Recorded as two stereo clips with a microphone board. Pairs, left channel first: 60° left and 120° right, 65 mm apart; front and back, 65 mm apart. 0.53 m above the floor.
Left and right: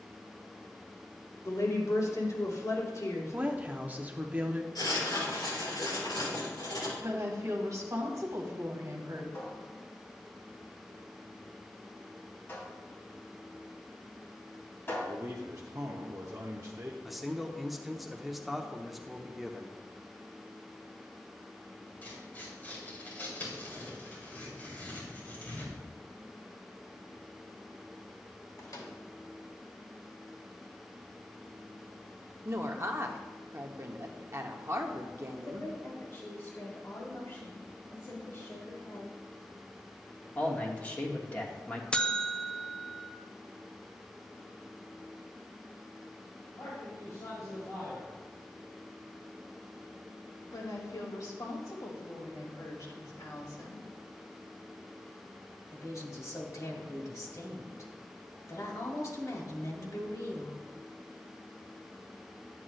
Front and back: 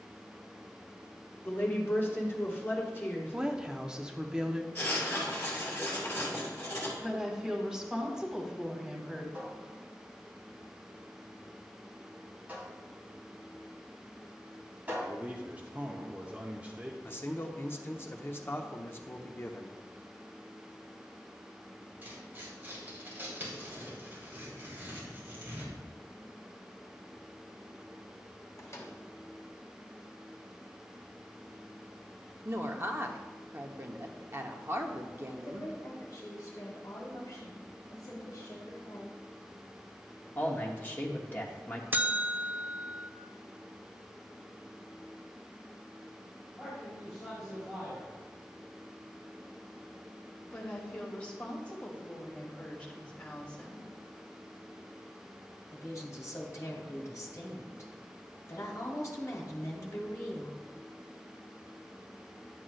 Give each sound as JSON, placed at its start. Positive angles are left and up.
{"t": 1.4, "sound": "a woman speaking", "azimuth_deg": 50, "distance_m": 2.0}
{"t": 3.3, "sound": "a woman speaking", "azimuth_deg": -120, "distance_m": 0.7}
{"t": 4.8, "sound": "writing", "azimuth_deg": 60, "distance_m": 4.0}
{"t": 7.0, "sound": "a woman speaking", "azimuth_deg": -105, "distance_m": 1.4}
{"t": 9.3, "sound": "a cupboard door", "azimuth_deg": 115, "distance_m": 2.5}
{"t": 15.0, "sound": "a man speaking", "azimuth_deg": -125, "distance_m": 0.8}
{"t": 17.0, "sound": "a man speaking", "azimuth_deg": -35, "distance_m": 0.8}
{"t": 22.0, "sound": "tearing paper", "azimuth_deg": 120, "distance_m": 3.0}
{"t": 28.6, "sound": "a microwave", "azimuth_deg": 40, "distance_m": 1.8}
{"t": 32.5, "sound": "a woman speaking", "azimuth_deg": -150, "distance_m": 0.8}
{"t": 35.4, "sound": "a woman speaking", "azimuth_deg": 15, "distance_m": 1.6}
{"t": 40.4, "sound": "a man speaking", "azimuth_deg": 25, "distance_m": 1.2}
{"t": 41.9, "sound": "a buzzer", "azimuth_deg": 130, "distance_m": 0.5}
{"t": 46.5, "sound": "a man speaking", "azimuth_deg": 100, "distance_m": 3.5}
{"t": 50.5, "sound": "a woman speaking", "azimuth_deg": 70, "distance_m": 2.0}
{"t": 55.7, "sound": "a woman speaking", "azimuth_deg": 30, "distance_m": 2.0}